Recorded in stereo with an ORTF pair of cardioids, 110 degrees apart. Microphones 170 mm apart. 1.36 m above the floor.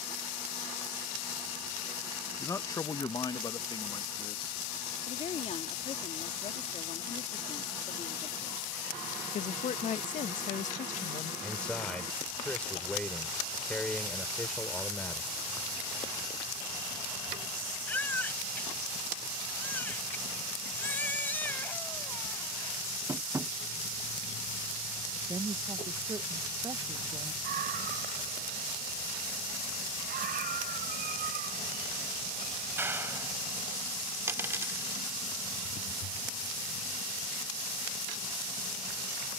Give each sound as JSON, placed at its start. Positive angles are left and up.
{"t": 2.4, "sound": "a man speaking", "azimuth_deg": 20}
{"t": 5.1, "sound": "a woman speaking", "azimuth_deg": 40}
{"t": 9.3, "sound": "a woman speaking", "azimuth_deg": 50}
{"t": 11.4, "sound": "a man speaking", "azimuth_deg": 5}
{"t": 17.9, "sound": "a baby crying", "azimuth_deg": 10}
{"t": 23.1, "sound": "tapping", "azimuth_deg": -15}
{"t": 25.3, "sound": "a woman speaking", "azimuth_deg": -25}
{"t": 27.4, "sound": "a scream", "azimuth_deg": -65}
{"t": 32.8, "sound": "a clap", "azimuth_deg": -15}
{"t": 34.3, "sound": "a dropped coin", "azimuth_deg": -15}